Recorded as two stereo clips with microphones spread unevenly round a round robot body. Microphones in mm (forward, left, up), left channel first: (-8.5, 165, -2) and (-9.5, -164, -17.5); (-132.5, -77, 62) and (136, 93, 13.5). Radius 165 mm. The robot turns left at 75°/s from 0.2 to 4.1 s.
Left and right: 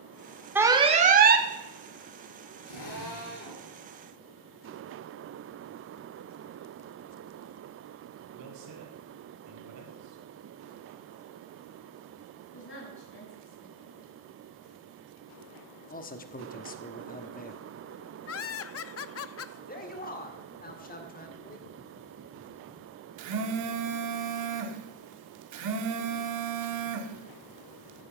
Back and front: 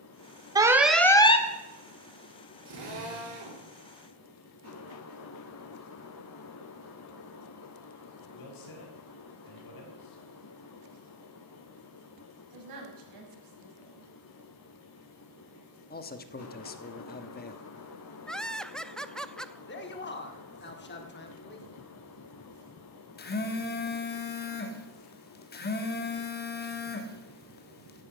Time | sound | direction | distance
0.6 | an alarm | 15° right | 1.2 m
2.6 | a drill | 80° left | 8.5 m
8.3 | a man speaking | 125° right | 4 m
12.5 | a woman speaking | 35° left | 5 m
15.9 | a man speaking | 150° left | 1.1 m
18.3 | laughter | 115° left | 0.6 m
19.7 | a man speaking | 155° left | 2.5 m
23.2 | a phone buzzing | 85° right | 1.7 m